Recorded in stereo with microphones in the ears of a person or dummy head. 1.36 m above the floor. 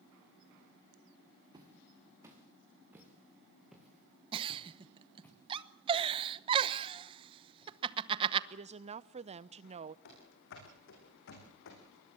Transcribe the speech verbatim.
It is enough for them to know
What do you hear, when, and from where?
1.5 s footsteps: 25° right (ahead or behind), 6.5 m; by 5.3 s 10° left (ahead or behind), 7 m
4.3 s a giggle: 30° right (ahead or behind), 0.9 m
8.5 s a woman speaking: 35° right (ahead or behind), 0.7 m
10.1 s running footsteps: 60° left (ahead or behind), 6 m; by 12.1 s 65° left (ahead or behind), 5 m